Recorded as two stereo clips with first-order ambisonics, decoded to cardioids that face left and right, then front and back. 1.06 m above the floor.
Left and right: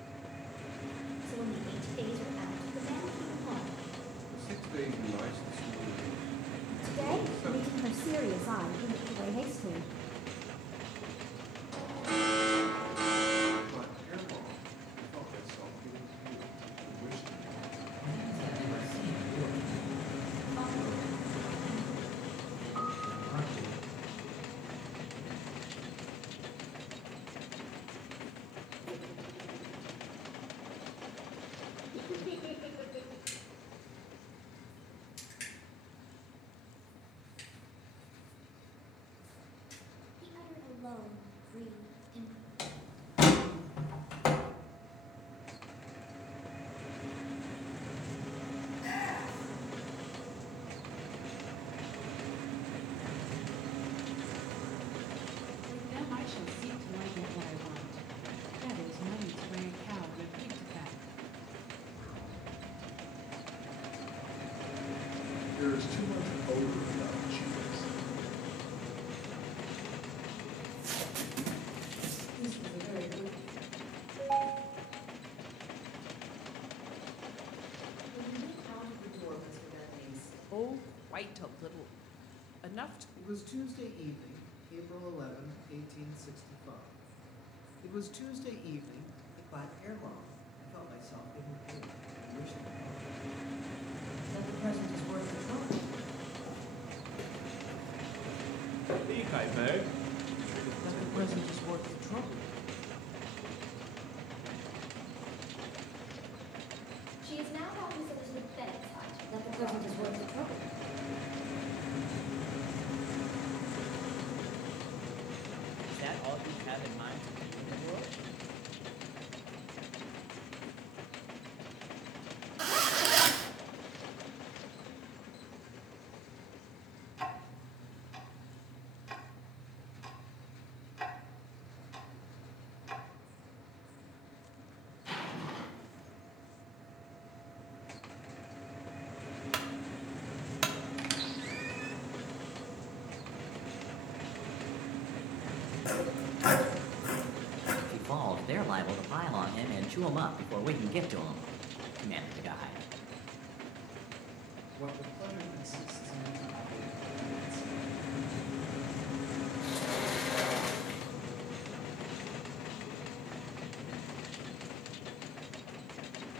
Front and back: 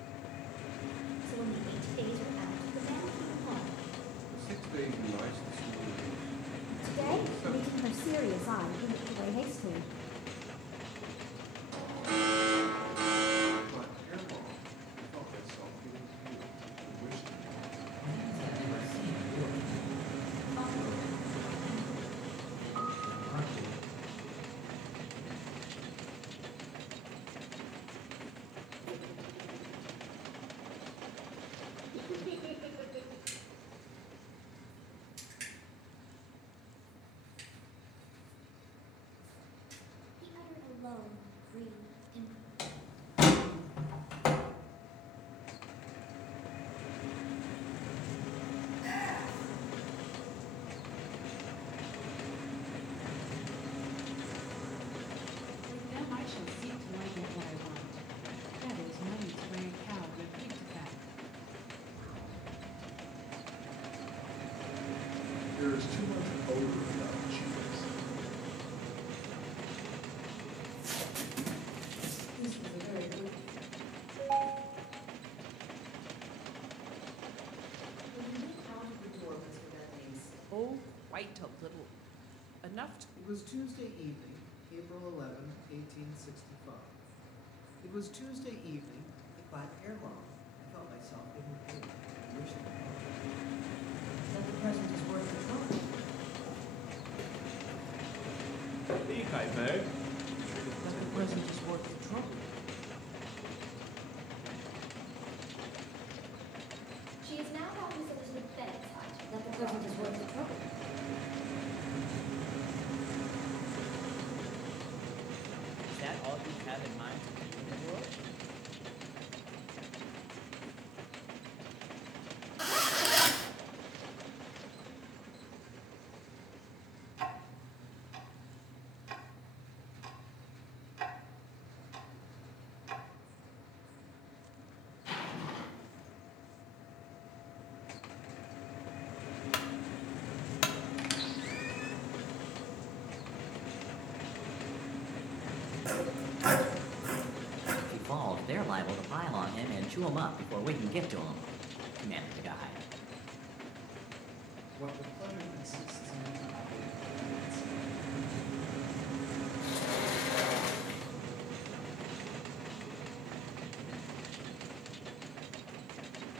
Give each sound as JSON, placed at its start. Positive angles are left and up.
{"t": 1.2, "sound": "a woman speaking", "azimuth_deg": -175, "distance_m": 4.0}
{"t": 4.3, "sound": "a man speaking", "azimuth_deg": -170, "distance_m": 1.2}
{"t": 6.7, "sound": "a woman speaking", "azimuth_deg": -10, "distance_m": 0.6}
{"t": 11.7, "sound": "an alarm", "azimuth_deg": -175, "distance_m": 1.6}
{"t": 13.7, "sound": "a man speaking", "azimuth_deg": -135, "distance_m": 1.8}
{"t": 18.0, "sound": "a man speaking", "azimuth_deg": 50, "distance_m": 3.5}
{"t": 22.8, "sound": "a piano", "azimuth_deg": -170, "distance_m": 1.7}
{"t": 28.8, "sound": "cutlery clinking", "azimuth_deg": 180, "distance_m": 0.8}
{"t": 31.9, "sound": "laughter", "azimuth_deg": 145, "distance_m": 0.8}
{"t": 33.3, "sound": "a crack", "azimuth_deg": 135, "distance_m": 3.0}
{"t": 40.2, "sound": "a woman speaking", "azimuth_deg": -170, "distance_m": 1.9}
{"t": 42.6, "sound": "a door slam", "azimuth_deg": 45, "distance_m": 1.2}
{"t": 48.7, "sound": "a shout", "azimuth_deg": 70, "distance_m": 3.0}
{"t": 55.7, "sound": "a woman speaking", "azimuth_deg": -90, "distance_m": 0.7}
{"t": 61.9, "sound": "an explosion", "azimuth_deg": 150, "distance_m": 3.0}
{"t": 65.6, "sound": "a man speaking", "azimuth_deg": 120, "distance_m": 1.5}
{"t": 70.5, "sound": "tape being pulled", "azimuth_deg": -115, "distance_m": 0.9}
{"t": 72.4, "sound": "a woman speaking", "azimuth_deg": 30, "distance_m": 2.5}
{"t": 74.2, "sound": "a ringtone", "azimuth_deg": 180, "distance_m": 3.5}
{"t": 78.1, "sound": "a woman speaking", "azimuth_deg": 70, "distance_m": 4.0}
{"t": 80.5, "sound": "a woman speaking", "azimuth_deg": 140, "distance_m": 0.5}
{"t": 83.2, "sound": "a man speaking", "azimuth_deg": 40, "distance_m": 1.6}
{"t": 87.8, "sound": "a man speaking", "azimuth_deg": 70, "distance_m": 0.6}
{"t": 89.5, "sound": "a man speaking", "azimuth_deg": 50, "distance_m": 1.5}
{"t": 94.3, "sound": "a woman speaking", "azimuth_deg": 15, "distance_m": 1.3}
{"t": 95.7, "sound": "footsteps", "azimuth_deg": 55, "distance_m": 2.0}
{"t": 99.1, "sound": "a man speaking", "azimuth_deg": -85, "distance_m": 0.9}
{"t": 100.8, "sound": "a woman speaking", "azimuth_deg": 135, "distance_m": 0.9}
{"t": 107.2, "sound": "a woman speaking", "azimuth_deg": 150, "distance_m": 3.0}
{"t": 109.3, "sound": "a woman speaking", "azimuth_deg": -120, "distance_m": 2.0}
{"t": 115.9, "sound": "a man speaking", "azimuth_deg": -110, "distance_m": 0.6}
{"t": 122.6, "sound": "a zipper", "azimuth_deg": -95, "distance_m": 0.6}
{"t": 127.2, "sound": "ticking", "azimuth_deg": -175, "distance_m": 1.0}
{"t": 135.1, "sound": "a zipper", "azimuth_deg": 10, "distance_m": 1.8}
{"t": 139.5, "sound": "a clunk", "azimuth_deg": -30, "distance_m": 0.8}
{"t": 141.0, "sound": "a squeak", "azimuth_deg": -70, "distance_m": 0.6}
{"t": 145.8, "sound": "sawing", "azimuth_deg": 120, "distance_m": 1.3}
{"t": 147.8, "sound": "a man speaking", "azimuth_deg": -120, "distance_m": 0.7}
{"t": 154.8, "sound": "a man speaking", "azimuth_deg": -105, "distance_m": 2.5}
{"t": 159.6, "sound": "a sliding door", "azimuth_deg": 20, "distance_m": 0.6}